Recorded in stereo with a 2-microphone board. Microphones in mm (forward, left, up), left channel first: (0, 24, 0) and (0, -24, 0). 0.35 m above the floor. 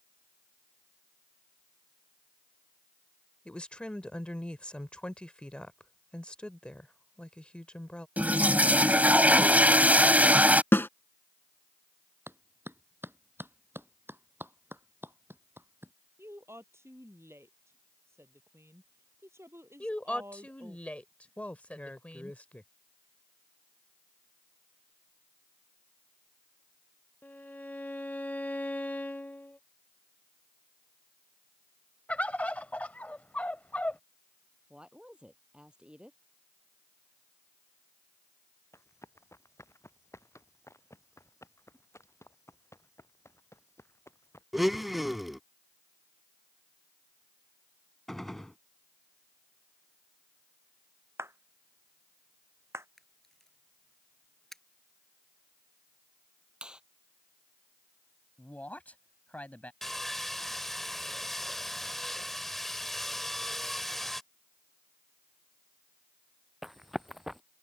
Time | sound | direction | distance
3.5 | a woman speaking | 20° left (ahead or behind) | ?
8.2 | a toilet flushing | 35° right (ahead or behind) | ?
10.7 | a snare drum | 55° left (ahead or behind) | ?
12.3 | a clap | 55° right (ahead or behind) | ?
16.2 | a woman speaking | 65° right (ahead or behind) | ?
19.8 | a woman speaking | 30° left (ahead or behind) | ?
21.4 | a man speaking | 30° left (ahead or behind) | ?
27.2 | a violin | 35° left (ahead or behind) | ?
32.1 | a bird | 30° left (ahead or behind) | ?
34.7 | a woman speaking | 20° right (ahead or behind) | ?
38.7 | running footsteps | 85° left | ?
44.5 | a blender | centre (ahead or behind) | ?
48.1 | a gunshot | 5° left (ahead or behind) | ?
51.2 | a clap | 70° right (ahead or behind) | ?
53.0 | a camera shutter | 5° left (ahead or behind) | ?
56.6 | a clap | 20° right (ahead or behind) | ?
58.4 | a man speaking | 35° left (ahead or behind) | ?
59.8 | sawing | 5° left (ahead or behind) | ?
66.6 | running footsteps | 5° right (ahead or behind) | ?